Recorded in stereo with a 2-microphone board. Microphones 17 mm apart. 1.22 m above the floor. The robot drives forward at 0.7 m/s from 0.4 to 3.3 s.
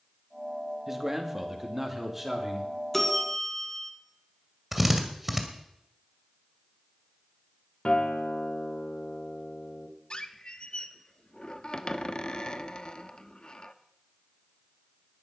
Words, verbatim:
His grandfather could not help shouting,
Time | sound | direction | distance
0.9 | a man speaking | 20° right (ahead or behind) | 2.5 m
2.9 | a bell | 10° left (ahead or behind) | 2.0 m
4.7 | a drill | 10° right (ahead or behind) | 2 m
7.8 | a guitar | 70° left (ahead or behind) | 2.5 m
10.1 | a squeak | 50° left (ahead or behind) | 0.9 m